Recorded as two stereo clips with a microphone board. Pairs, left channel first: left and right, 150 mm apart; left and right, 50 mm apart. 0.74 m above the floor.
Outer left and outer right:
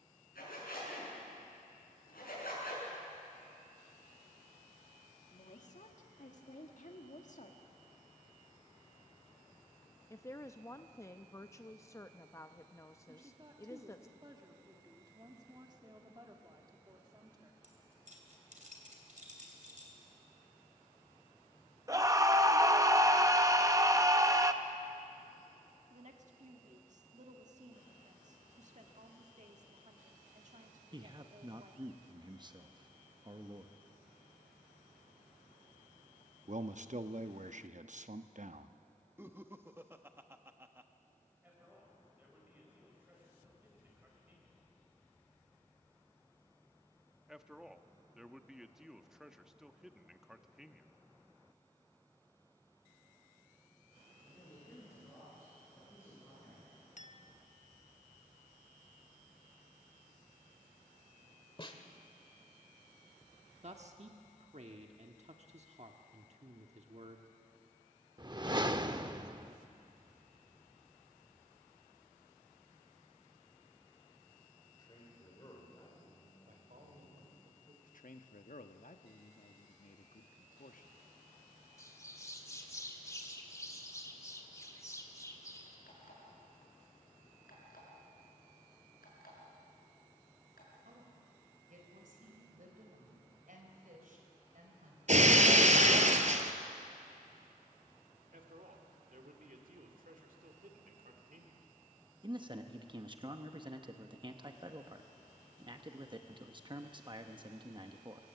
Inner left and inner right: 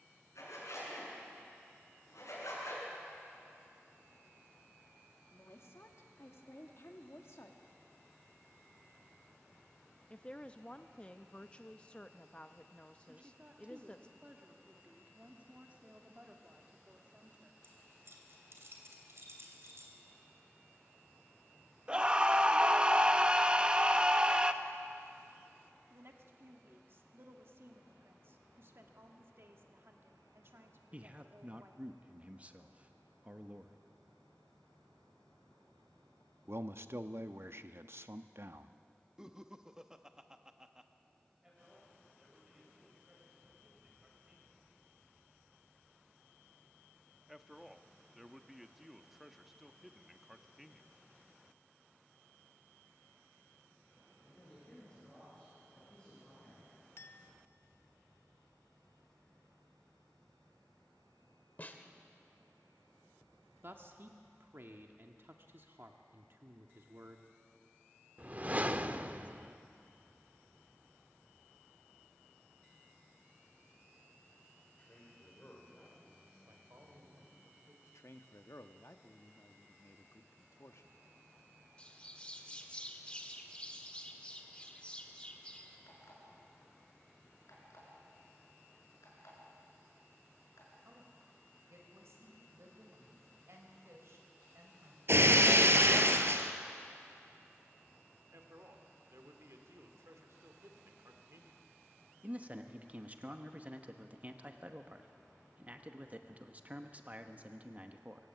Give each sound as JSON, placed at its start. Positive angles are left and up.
{"t": 0.3, "sound": "a zipper", "side_deg": 85, "distance_m": 7.0}
{"t": 5.3, "sound": "a woman speaking", "side_deg": 55, "distance_m": 1.7}
{"t": 10.1, "sound": "a woman speaking", "side_deg": 20, "distance_m": 0.5}
{"t": 13.1, "sound": "a woman speaking", "side_deg": -25, "distance_m": 1.9}
{"t": 17.6, "sound": "keys jangling", "side_deg": -55, "distance_m": 3.0}
{"t": 21.9, "sound": "a scream", "side_deg": -20, "distance_m": 0.7}
{"t": 25.9, "sound": "a woman speaking", "side_deg": -55, "distance_m": 1.6}
{"t": 30.9, "sound": "a man speaking", "side_deg": -30, "distance_m": 0.9}
{"t": 36.5, "sound": "a man speaking", "side_deg": -55, "distance_m": 0.7}
{"t": 39.2, "sound": "laughter", "side_deg": -15, "distance_m": 0.7}
{"t": 41.4, "sound": "a man speaking", "side_deg": -10, "distance_m": 4.5}
{"t": 47.3, "sound": "a man speaking", "side_deg": -5, "distance_m": 0.8}
{"t": 54.2, "sound": "a man speaking", "side_deg": 5, "distance_m": 9.5}
{"t": 57.0, "sound": "a clink", "side_deg": 50, "distance_m": 1.0}
{"t": 61.6, "sound": "a snare drum", "side_deg": 35, "distance_m": 1.4}
{"t": 63.6, "sound": "a man speaking", "side_deg": -50, "distance_m": 1.3}
{"t": 68.2, "sound": "a whoosh", "side_deg": -30, "distance_m": 0.7}
{"t": 74.7, "sound": "a man speaking", "side_deg": 30, "distance_m": 3.5}
{"t": 76.5, "sound": "a man speaking", "side_deg": -65, "distance_m": 3.5}
{"t": 77.8, "sound": "a man speaking", "side_deg": 65, "distance_m": 0.8}
{"t": 81.8, "sound": "a bird", "side_deg": 20, "distance_m": 1.8}
{"t": 85.9, "sound": "an alarm clock", "side_deg": 85, "distance_m": 6.0}
{"t": 90.8, "sound": "a woman speaking", "side_deg": -65, "distance_m": 3.5}
{"t": 95.1, "sound": "breaking glass", "side_deg": -55, "distance_m": 1.2}
{"t": 98.3, "sound": "a man speaking", "side_deg": -65, "distance_m": 2.0}
{"t": 102.2, "sound": "a man speaking", "side_deg": -30, "distance_m": 0.9}